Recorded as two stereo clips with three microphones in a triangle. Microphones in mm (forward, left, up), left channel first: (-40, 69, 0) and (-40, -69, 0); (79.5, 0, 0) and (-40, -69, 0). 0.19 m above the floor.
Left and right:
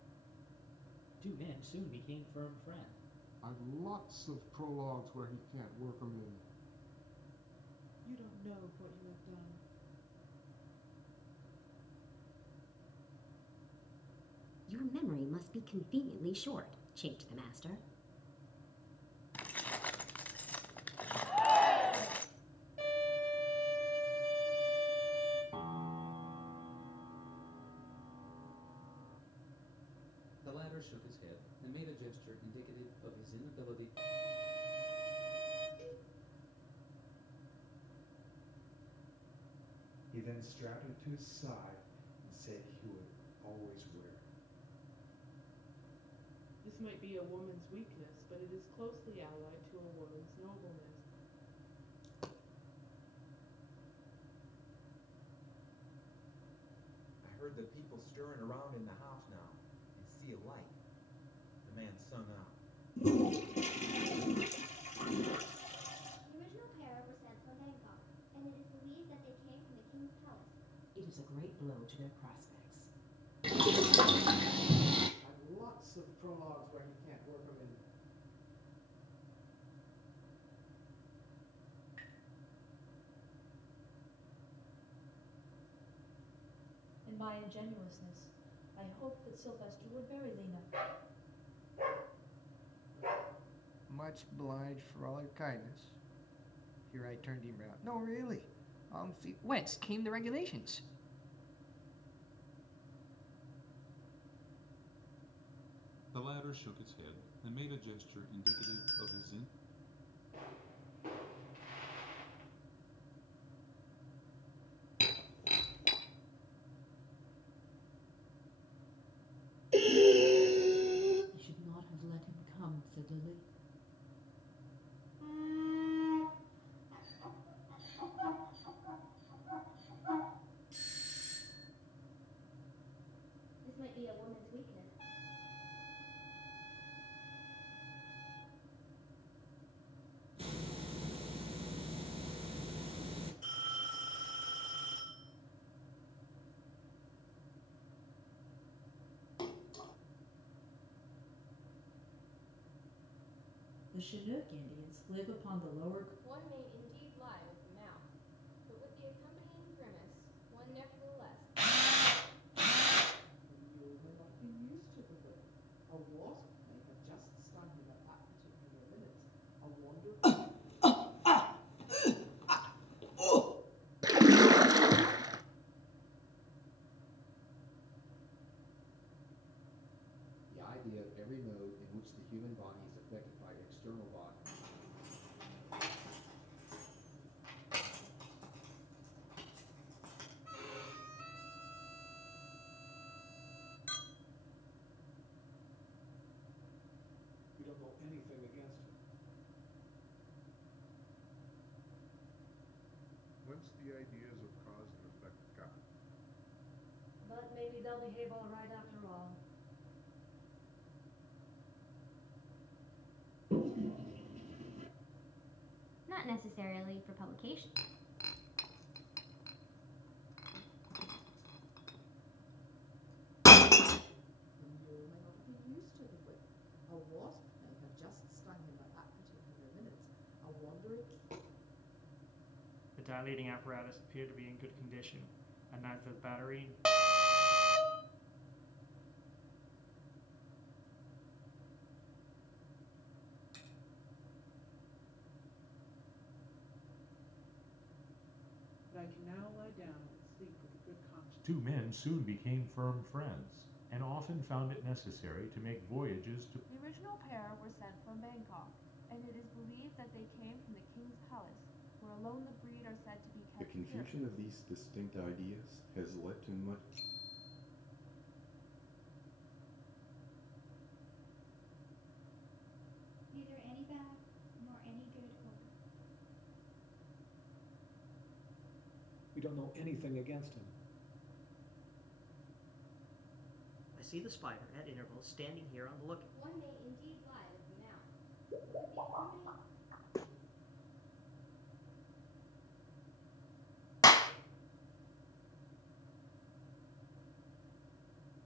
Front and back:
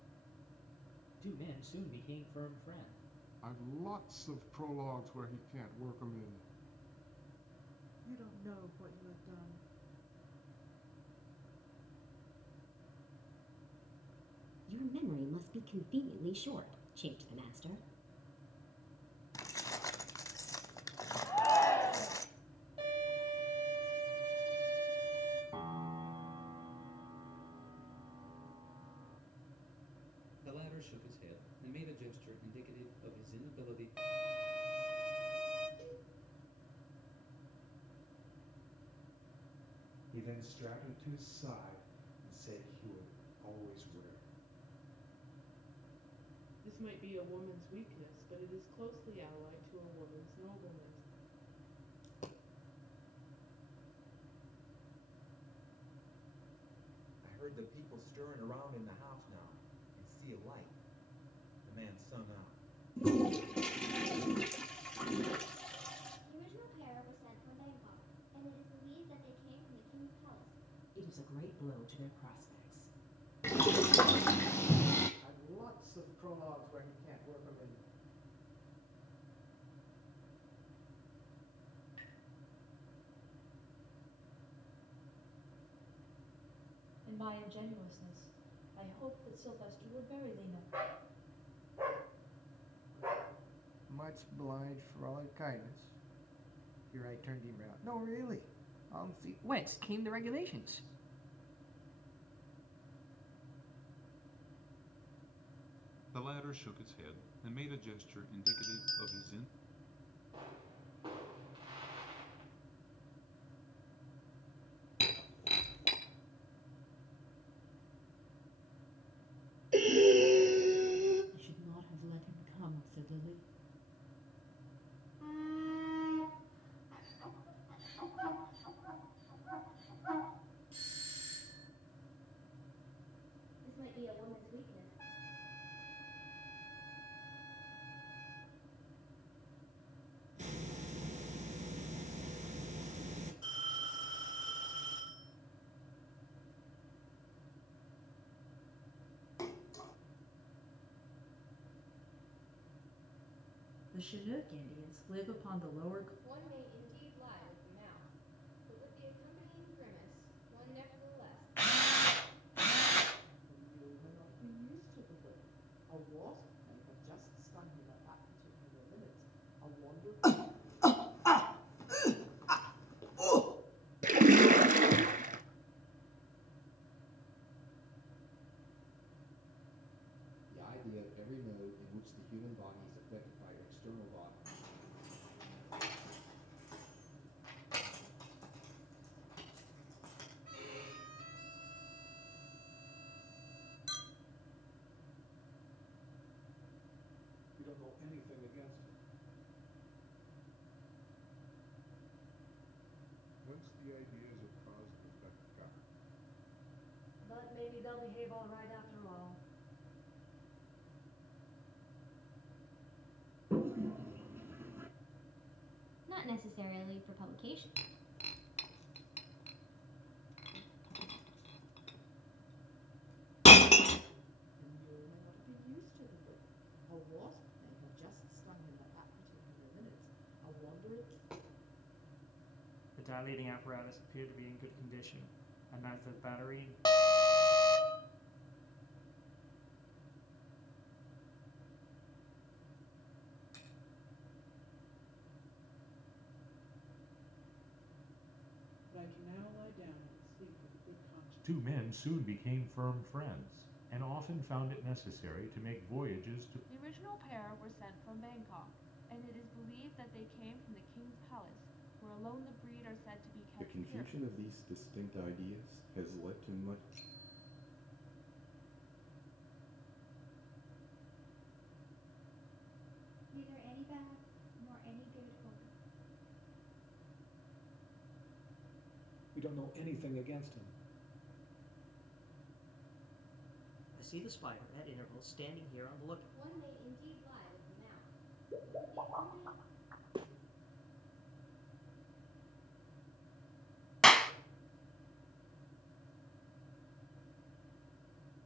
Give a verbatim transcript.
Two men soon became firm friends. I've lots of prologues where he can't work them in. You don't know what you have done. Your memory must be conveniently short, chafed the master. The latter shook his head and made a gesture indicative of his inability. He then strapped it to his side and said he would always wear it. This might be a woman's weakness, but it is closely allied to a woman's nobleness. I heard the people stirring around in the house now and see a light. The man sung out. The original pair were sent from Bangkok, and it is believed that they came from the king's palace. It is a great blow to their prospects. I've lots of prologues where he can't work them in. In my ingenuousness, I hoped that Sylvester would marry Lena. Much obliged for all your kindness. Here I turned him round. No, really. Um, whence came the regulations? The latter shook his head and made a gesture indicative of his in. I should not have let him come, said Lily. This might be a woman's weakness. The Chinook Indians live upon the lower... One may indeed lie with the mouth, but with the accompanying grimace, one nevertheless... You may not be used to the lick. A wasp may have just stung him at that particular minute. A wonder... The idea of every mode in which the human body is affected by external body. We don't know anything against him. Whence the ideas of cause and effect got. But maybe they'll behave all right after all. Not necessarily for publication. The mule may not be used to the lick. A wasp may have just stung him at that particular minute. A wandering... The dilating apparatus appeared to be in good condition, and neither the battery... But I can now lie down and sleep with a good conscience. Two men soon became firm friends, and often found it necessary to make voyages to... The original pair were sent from Bangkok, and it is believed that they came from the king's palace, where alone the breed are said to be kept. The confusion pure. Of these distinct ideas has led to much... Neither any bad nor any good hope. We don't know anything against him. I see the spider at intervals standing here on the lookout. One may indeed lie with the mouth, but with the accompanying...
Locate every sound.
1.2 s a man speaking: 60° left, 3.5 m
3.4 s a man speaking: 65° right, 1.3 m
8.1 s a woman speaking: 85° right, 2.0 m
14.7 s a woman speaking: 175° right, 1.8 m
19.3 s keys jangling: 30° left, 0.7 m
21.2 s a shout: 10° left, 1.3 m
22.8 s a violin: 100° right, 8.5 m
25.5 s a piano: 115° right, 0.8 m
30.4 s a man speaking: 145° right, 3 m
34.0 s a violin: 70° right, 1.8 m
35.8 s a cowbell: 90° right, 9 m
40.1 s a man speaking: 100° right, 6.5 m
46.6 s a woman speaking: 125° right, 4 m
52.0 s a dropped coin: 5° left, 1.2 m
57.2 s a man speaking: 155° left, 3.5 m
63.0 s a toilet flushing: 115° left, 2.5 m
66.3 s a woman speaking: 105° right, 6.5 m
71.0 s a woman speaking: 35° right, 6.5 m
73.4 s boiling: 40° right, 1.6 m
75.2 s a man speaking: 70° right, 8.5 m
82.0 s tapping: 25° right, 6.5 m
87.1 s a woman speaking: 115° right, 7 m
90.7 s a dog barking: 80° right, 7 m
93.9 s a man speaking: 175° right, 1.0 m
99.4 s a man speaking: 160° left, 1.0 m
106.1 s a man speaking: 70° right, 1.4 m
108.5 s a doorbell: 30° left, 1.7 m
110.3 s a pop: 95° right, 7.5 m
115.0 s breaking glass: 65° left, 1.9 m
119.7 s breathing: 130° right, 1.4 m
121.3 s a woman speaking: 135° right, 1.9 m
125.2 s a shout: 55° right, 2.5 m
130.7 s a doorbell: 105° right, 6 m
133.6 s a woman speaking: 85° right, 7 m
135.0 s a trumpet: 95° left, 1.5 m
140.4 s a hiss: 130° right, 2.5 m
143.4 s a phone ringing: 95° right, 8.5 m
149.4 s a splash: 75° left, 0.8 m
153.9 s a woman speaking: 70° right, 2 m
156.2 s a woman speaking: 135° right, 6 m
161.6 s a drill: 45° right, 8 m
163.5 s a woman speaking: 80° right, 7 m
170.2 s a shout: 90° left, 2.0 m
174.0 s a splash: 155° right, 0.6 m
180.5 s a man speaking: 120° right, 5 m
184.4 s keys jangling: 35° right, 7.5 m
190.4 s a violin: 160° right, 5.5 m
193.9 s a clink: 165° left, 1.3 m
197.6 s a man speaking: 75° right, 9 m
203.4 s a man speaking: 175° right, 3 m
207.2 s a woman speaking: 35° right, 8.5 m
213.5 s a toilet flushing: 80° right, 1.0 m
216.1 s a woman speaking: 160° right, 1.2 m
217.8 s breaking glass: 30° left, 1.0 m
224.6 s a woman speaking: 150° right, 2.5 m
231.1 s a dropped coin: 65° right, 4 m
233.0 s a man speaking: 15° right, 1.9 m
236.8 s an alarm: 10° right, 0.9 m
243.5 s a finger snap: 35° right, 6.5 m
248.9 s a woman speaking: straight behind, 4.5 m
251.4 s a man speaking: 120° right, 1.1 m
256.7 s a woman speaking: 100° left, 1.4 m
263.6 s a man speaking: 110° right, 3 m
266.9 s a bicycle bell: 55° left, 3 m
273.3 s a woman speaking: 80° right, 5.5 m
279.4 s a man speaking: 70° left, 4 m
284.0 s a man speaking: 10° right, 2 m
286.3 s a woman speaking: 90° right, 7 m
288.5 s a pop: 80° right, 3.5 m
290.1 s footsteps: 155° left, 0.9 m
294.0 s a clap: 110° left, 1.2 m